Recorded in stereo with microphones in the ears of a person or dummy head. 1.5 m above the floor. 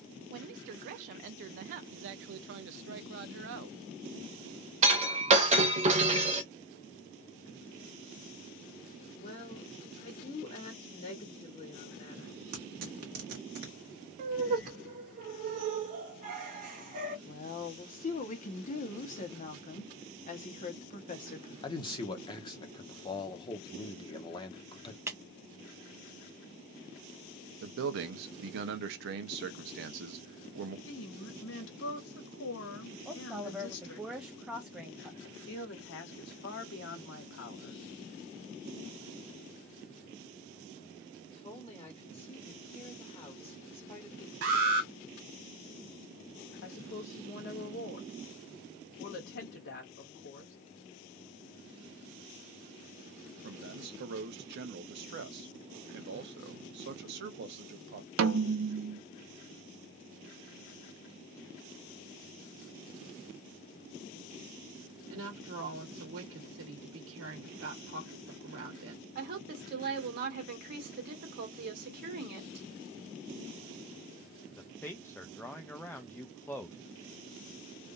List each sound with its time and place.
0.3 s a woman speaking: 50° right (ahead or behind), 0.5 m
1.9 s a man speaking: 75° right (ahead or behind), 0.7 m
4.8 s breaking glass: 40° right (ahead or behind), 1.0 m
9.2 s a woman speaking: 30° left (ahead or behind), 1.8 m
12.5 s tearing paper: 55° right (ahead or behind), 1.4 m
14.2 s laughter: 50° right (ahead or behind), 1.3 m
17.3 s a woman speaking: 40° left (ahead or behind), 1.2 m
21.6 s a man speaking: 25° left (ahead or behind), 1.0 m
25.1 s a clap: 15° right (ahead or behind), 0.7 m
27.6 s a man speaking: 70° right (ahead or behind), 0.9 m
30.9 s a woman speaking: 75° left (ahead or behind), 1.6 m
33.0 s a woman speaking: 5° right (ahead or behind), 0.6 m
35.2 s a man speaking: 70° left (ahead or behind), 1.3 m
41.3 s a woman speaking: 25° left (ahead or behind), 1.8 m
44.4 s an alarm: 65° right (ahead or behind), 1.9 m
46.6 s a woman speaking: 60° left (ahead or behind), 1.2 m
53.4 s a man speaking: 60° right (ahead or behind), 1.0 m
58.2 s a snare drum: 75° right (ahead or behind), 0.9 m
65.1 s a woman speaking: 75° right (ahead or behind), 1.3 m
69.2 s a woman speaking: 60° right (ahead or behind), 1.7 m
74.6 s a man speaking: 5° left (ahead or behind), 0.5 m